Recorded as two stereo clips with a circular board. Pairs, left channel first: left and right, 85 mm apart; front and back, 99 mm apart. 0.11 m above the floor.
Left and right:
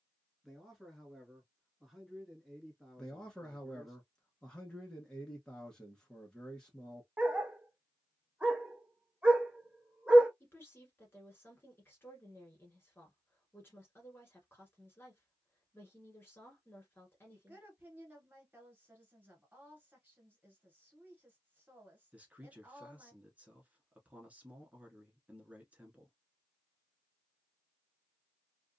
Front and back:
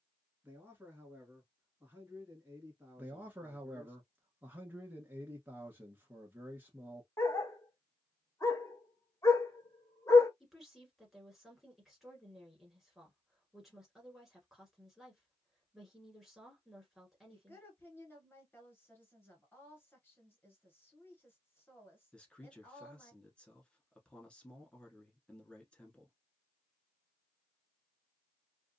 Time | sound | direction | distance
0.4 | a man speaking | 175° right | 1.4 m
3.0 | a man speaking | 155° left | 1.1 m
7.2 | a dog barking | 20° right | 0.7 m
10.4 | a woman speaking | 95° left | 1.8 m
17.3 | a woman speaking | 45° right | 1.6 m
22.1 | a man speaking | 55° right | 1.1 m